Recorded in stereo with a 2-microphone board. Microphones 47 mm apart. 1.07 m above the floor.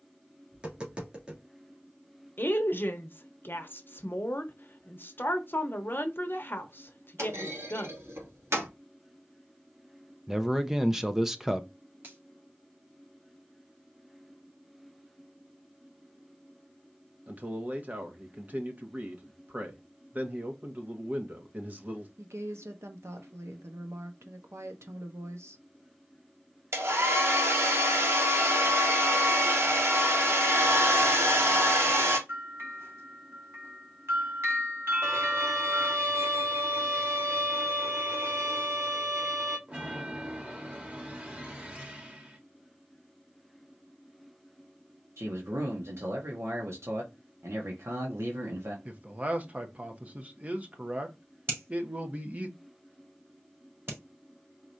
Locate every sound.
0.5 s tapping: 25° right (ahead or behind), 2.5 m
2.4 s a woman speaking: 45° left (ahead or behind), 0.9 m
7.2 s a clunk: 75° right (ahead or behind), 2 m
10.3 s a man speaking: 10° right (ahead or behind), 0.5 m
12.0 s a finger snap: 55° right (ahead or behind), 2 m
17.3 s a man speaking: 40° right (ahead or behind), 1.2 m
22.2 s a woman speaking: 85° right, 1.0 m
26.7 s a hair dryer: 75° right (ahead or behind), 1.6 m
32.3 s a bell: 65° right (ahead or behind), 1.4 m
35.0 s a violin: 75° right (ahead or behind), 2 m
39.7 s a chime: 30° right (ahead or behind), 1.4 m
45.2 s a man speaking: 80° right, 1.4 m
48.9 s a man speaking: 35° right (ahead or behind), 1.0 m
51.5 s a finger snap: 60° right (ahead or behind), 3.5 m